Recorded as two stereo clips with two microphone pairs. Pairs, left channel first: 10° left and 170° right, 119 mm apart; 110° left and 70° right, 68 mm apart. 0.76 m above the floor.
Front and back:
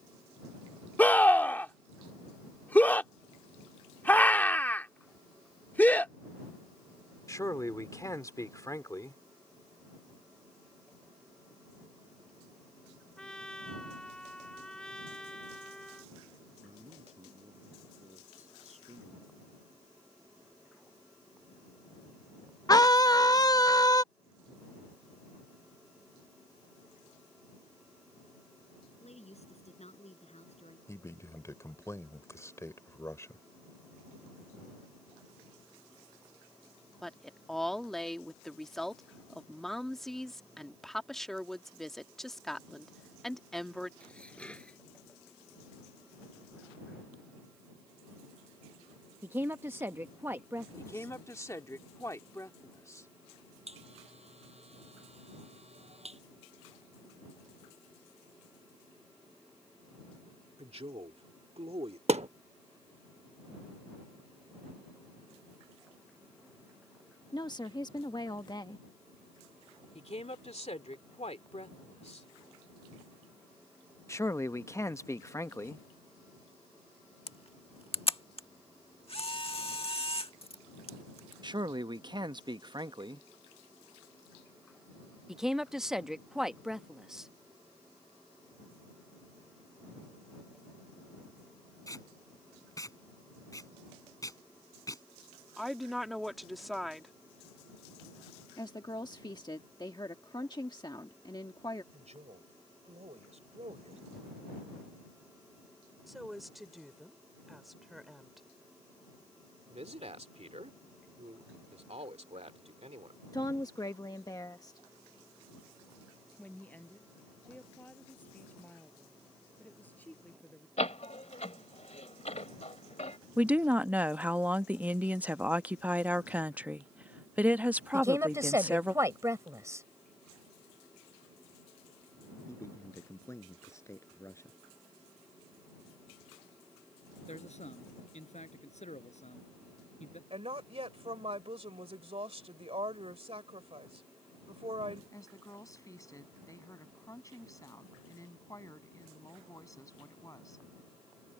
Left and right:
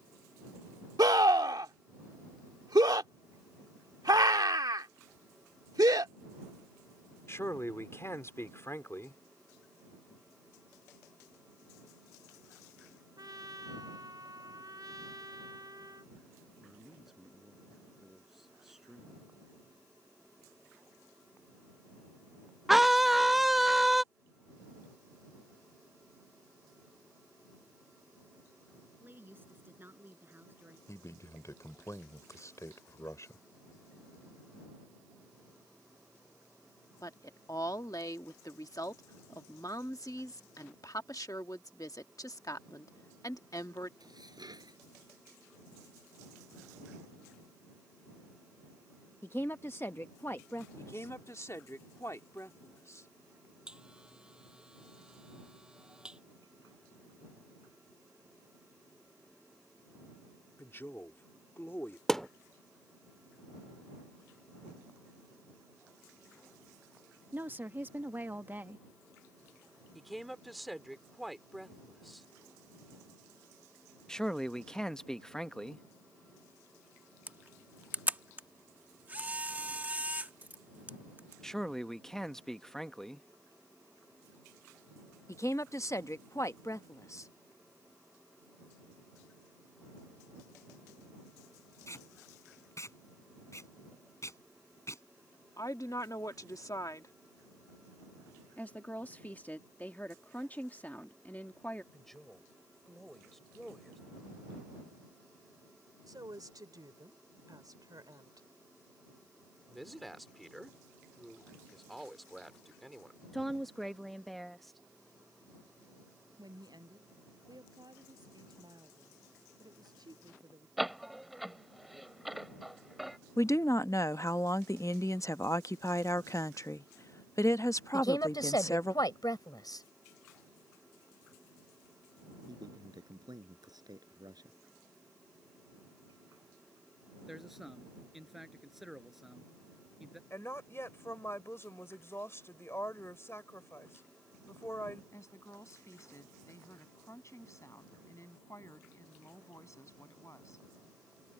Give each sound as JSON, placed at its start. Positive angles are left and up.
{"t": 1.0, "sound": "a scream", "azimuth_deg": -65}
{"t": 7.3, "sound": "a man speaking", "azimuth_deg": 65}
{"t": 13.2, "sound": "a trumpet", "azimuth_deg": -75}
{"t": 16.6, "sound": "a man speaking", "azimuth_deg": -155}
{"t": 22.7, "sound": "a scream", "azimuth_deg": 20}
{"t": 29.0, "sound": "a woman speaking", "azimuth_deg": -10}
{"t": 30.9, "sound": "a man speaking", "azimuth_deg": 70}
{"t": 37.0, "sound": "a woman speaking", "azimuth_deg": 95}
{"t": 44.0, "sound": "dishes clattering", "azimuth_deg": -75}
{"t": 49.2, "sound": "a woman speaking", "azimuth_deg": 130}
{"t": 50.8, "sound": "a woman speaking", "azimuth_deg": 70}
{"t": 53.7, "sound": "a buzzer", "azimuth_deg": -150}
{"t": 60.6, "sound": "a man speaking", "azimuth_deg": 160}
{"t": 62.1, "sound": "a thud", "azimuth_deg": -165}
{"t": 67.3, "sound": "a woman speaking", "azimuth_deg": -20}
{"t": 70.0, "sound": "a woman speaking", "azimuth_deg": 20}
{"t": 74.1, "sound": "a man speaking", "azimuth_deg": 45}
{"t": 77.3, "sound": "a camera shutter", "azimuth_deg": -10}
{"t": 81.4, "sound": "a man speaking", "azimuth_deg": -175}
{"t": 85.3, "sound": "a woman speaking", "azimuth_deg": 105}
{"t": 91.9, "sound": "tape being pulled", "azimuth_deg": 65}
{"t": 95.6, "sound": "a woman speaking", "azimuth_deg": 100}
{"t": 98.6, "sound": "a woman speaking", "azimuth_deg": 50}
{"t": 101.9, "sound": "a man speaking", "azimuth_deg": -165}
{"t": 106.1, "sound": "a woman speaking", "azimuth_deg": -85}
{"t": 109.7, "sound": "a man speaking", "azimuth_deg": -160}
{"t": 113.3, "sound": "a woman speaking", "azimuth_deg": 25}
{"t": 116.4, "sound": "a woman speaking", "azimuth_deg": -70}
{"t": 120.8, "sound": "a door slam", "azimuth_deg": 20}
{"t": 123.4, "sound": "a woman speaking", "azimuth_deg": 115}
{"t": 127.9, "sound": "a woman speaking", "azimuth_deg": 125}
{"t": 132.5, "sound": "a man speaking", "azimuth_deg": -60}
{"t": 137.3, "sound": "a man speaking", "azimuth_deg": 15}
{"t": 140.3, "sound": "a woman speaking", "azimuth_deg": 160}
{"t": 145.1, "sound": "a woman speaking", "azimuth_deg": 70}